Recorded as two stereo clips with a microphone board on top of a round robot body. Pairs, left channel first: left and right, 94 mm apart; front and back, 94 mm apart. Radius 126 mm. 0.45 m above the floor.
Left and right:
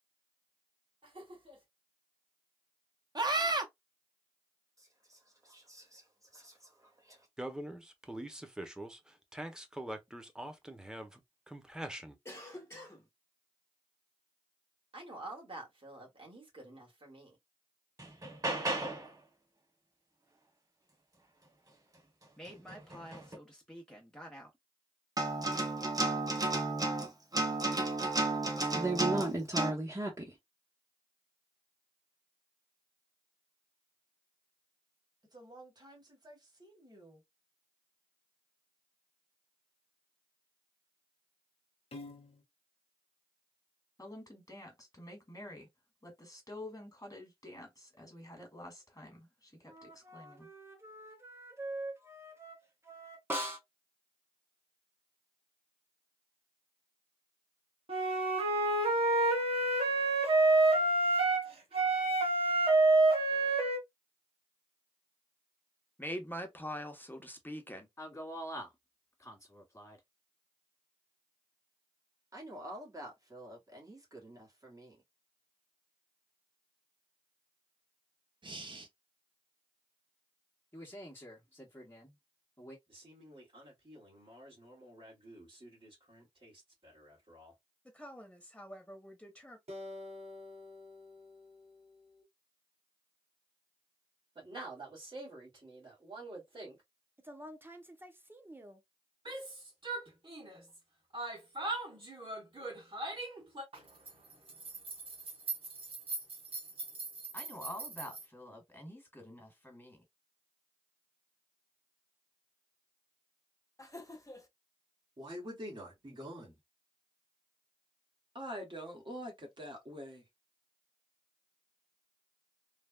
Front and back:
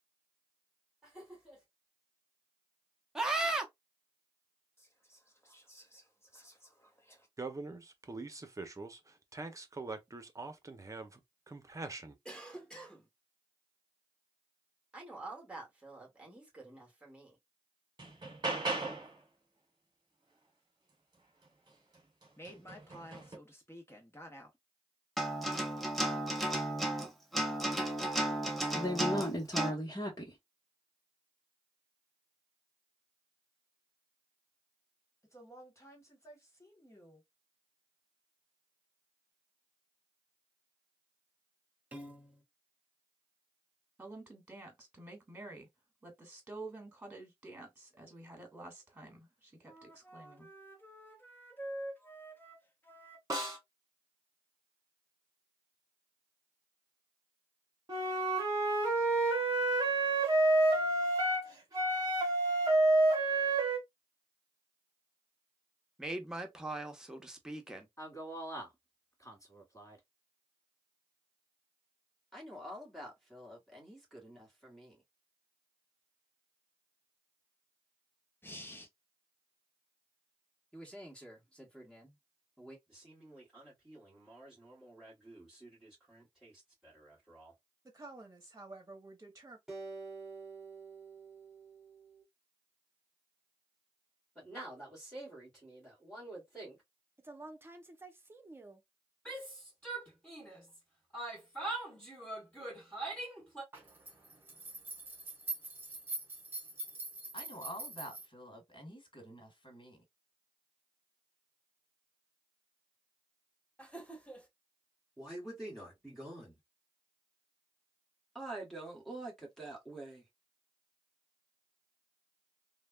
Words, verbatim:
Ah! Governors, police officials, tax collectors often have compassion. I know all about Philip, and he's good enough for me. Made my pile, so to speak, and got out. They were not entirely happy. It's a long time since I've seen you. Tell them to dance, to make merry. Let the stove and cottage dance, as we had it last time, she kept exclaiming. Made my pile, so to speak, and... I'll go all out, Consul replied. I know all about Philip, and he's good enough for me. You were saying, sir, said Ferdinand. Oh, wait. The seemingly unappealing Mars normal ragu suited his current tastes better, after all. The colonists, however, were determined. But now that was savory to me that one would think... It's a long time since I've seen you. Mister Penis, I found you a good hiding place. I know all about Philip, and he's good enough for me. Why would they not be gone? I don't like it that way.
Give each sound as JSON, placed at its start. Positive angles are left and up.
{"t": 1.0, "sound": "laughter", "azimuth_deg": -100, "distance_m": 2.0}
{"t": 3.1, "sound": "a scream", "azimuth_deg": -100, "distance_m": 0.9}
{"t": 4.8, "sound": "whispering", "azimuth_deg": -50, "distance_m": 1.5}
{"t": 7.4, "sound": "a man speaking", "azimuth_deg": -170, "distance_m": 0.8}
{"t": 12.2, "sound": "a cough", "azimuth_deg": 75, "distance_m": 1.2}
{"t": 14.9, "sound": "a woman speaking", "azimuth_deg": -105, "distance_m": 1.6}
{"t": 18.0, "sound": "hammering", "azimuth_deg": -140, "distance_m": 1.2}
{"t": 22.4, "sound": "a woman speaking", "azimuth_deg": 15, "distance_m": 0.9}
{"t": 25.2, "sound": "a guitar", "azimuth_deg": -85, "distance_m": 0.8}
{"t": 28.7, "sound": "a woman speaking", "azimuth_deg": -45, "distance_m": 1.0}
{"t": 35.2, "sound": "a woman speaking", "azimuth_deg": -55, "distance_m": 1.5}
{"t": 41.9, "sound": "a piano", "azimuth_deg": 105, "distance_m": 0.7}
{"t": 44.0, "sound": "a woman speaking", "azimuth_deg": 115, "distance_m": 1.3}
{"t": 49.6, "sound": "a flute", "azimuth_deg": -50, "distance_m": 1.1}
{"t": 53.3, "sound": "a snare drum", "azimuth_deg": -145, "distance_m": 1.5}
{"t": 57.9, "sound": "a flute", "azimuth_deg": -125, "distance_m": 0.5}
{"t": 66.0, "sound": "a woman speaking", "azimuth_deg": 105, "distance_m": 0.9}
{"t": 68.0, "sound": "a man speaking", "azimuth_deg": 35, "distance_m": 1.6}
{"t": 72.3, "sound": "a woman speaking", "azimuth_deg": -85, "distance_m": 1.6}
{"t": 78.4, "sound": "breathing", "azimuth_deg": -65, "distance_m": 0.8}
{"t": 80.7, "sound": "a man speaking", "azimuth_deg": 70, "distance_m": 1.1}
{"t": 82.9, "sound": "a man speaking", "azimuth_deg": -90, "distance_m": 1.8}
{"t": 87.8, "sound": "a woman speaking", "azimuth_deg": 160, "distance_m": 1.0}
{"t": 89.7, "sound": "a guitar", "azimuth_deg": -95, "distance_m": 1.9}
{"t": 94.3, "sound": "a man speaking", "azimuth_deg": -85, "distance_m": 2.0}
{"t": 97.2, "sound": "a woman speaking", "azimuth_deg": -140, "distance_m": 0.8}
{"t": 99.2, "sound": "a shout", "azimuth_deg": -75, "distance_m": 2.0}
{"t": 103.7, "sound": "a zipper", "azimuth_deg": -110, "distance_m": 1.2}
{"t": 107.3, "sound": "a woman speaking", "azimuth_deg": 20, "distance_m": 1.6}
{"t": 113.8, "sound": "laughter", "azimuth_deg": 70, "distance_m": 1.3}
{"t": 115.2, "sound": "a man speaking", "azimuth_deg": -90, "distance_m": 1.6}
{"t": 118.3, "sound": "a woman speaking", "azimuth_deg": -85, "distance_m": 1.5}